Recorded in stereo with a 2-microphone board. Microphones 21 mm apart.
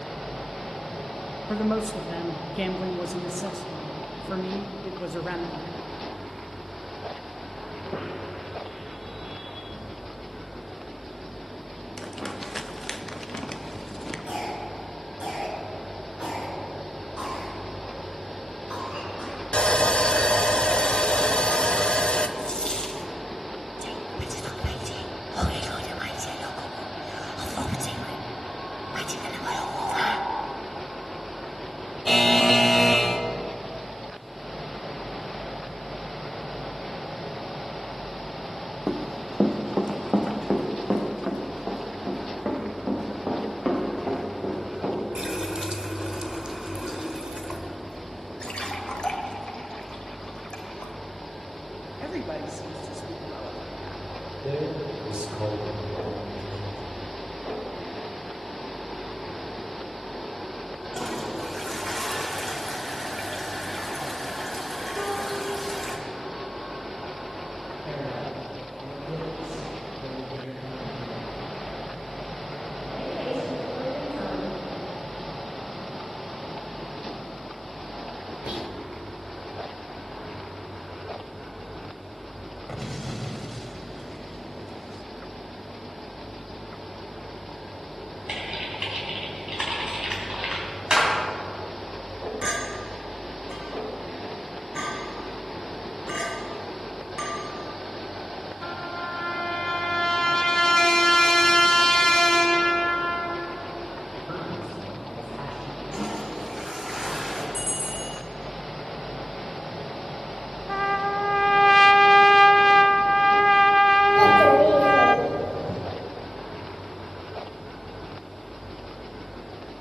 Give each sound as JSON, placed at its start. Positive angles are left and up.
{"t": 1.5, "sound": "a man speaking", "side_deg": 5, "distance_m": 0.6}
{"t": 7.8, "sound": "a squeak", "side_deg": -10, "distance_m": 4.0}
{"t": 9.7, "sound": "a squeak", "side_deg": -75, "distance_m": 6.0}
{"t": 12.0, "sound": "crumpling", "side_deg": 20, "distance_m": 0.8}
{"t": 14.3, "sound": "a cough", "side_deg": -80, "distance_m": 6.5}
{"t": 19.5, "sound": "sawing", "side_deg": 65, "distance_m": 0.8}
{"t": 22.4, "sound": "a dropped coin", "side_deg": 50, "distance_m": 1.6}
{"t": 23.8, "sound": "whispering", "side_deg": -10, "distance_m": 0.6}
{"t": 29.4, "sound": "a bird", "side_deg": -55, "distance_m": 1.8}
{"t": 32.1, "sound": "a buzzer", "side_deg": 10, "distance_m": 1.1}
{"t": 38.9, "sound": "running footsteps", "side_deg": -20, "distance_m": 1.2}
{"t": 45.1, "sound": "a running tap", "side_deg": -45, "distance_m": 1.4}
{"t": 48.4, "sound": "a splash", "side_deg": 60, "distance_m": 1.4}
{"t": 52.0, "sound": "a woman speaking", "side_deg": -20, "distance_m": 1.0}
{"t": 54.4, "sound": "a man speaking", "side_deg": -70, "distance_m": 2.0}
{"t": 61.0, "sound": "a toilet flushing", "side_deg": 5, "distance_m": 2.5}
{"t": 65.0, "sound": "a piano", "side_deg": 15, "distance_m": 2.0}
{"t": 67.8, "sound": "a man speaking", "side_deg": -65, "distance_m": 3.0}
{"t": 72.9, "sound": "a woman speaking", "side_deg": -30, "distance_m": 4.0}
{"t": 78.5, "sound": "whispering", "side_deg": -55, "distance_m": 2.5}
{"t": 82.7, "sound": "an explosion", "side_deg": 5, "distance_m": 1.3}
{"t": 88.3, "sound": "typing on a keyboard", "side_deg": -45, "distance_m": 3.5}
{"t": 92.4, "sound": "a clink", "side_deg": -55, "distance_m": 4.0}
{"t": 98.6, "sound": "a trumpet", "side_deg": 25, "distance_m": 2.5}
{"t": 104.3, "sound": "a man speaking", "side_deg": -70, "distance_m": 2.0}
{"t": 105.9, "sound": "a toilet flushing", "side_deg": -50, "distance_m": 4.5}
{"t": 107.5, "sound": "a bell", "side_deg": -15, "distance_m": 3.5}
{"t": 110.7, "sound": "a trumpet", "side_deg": 5, "distance_m": 0.5}
{"t": 114.2, "sound": "a child speaking", "side_deg": 80, "distance_m": 2.5}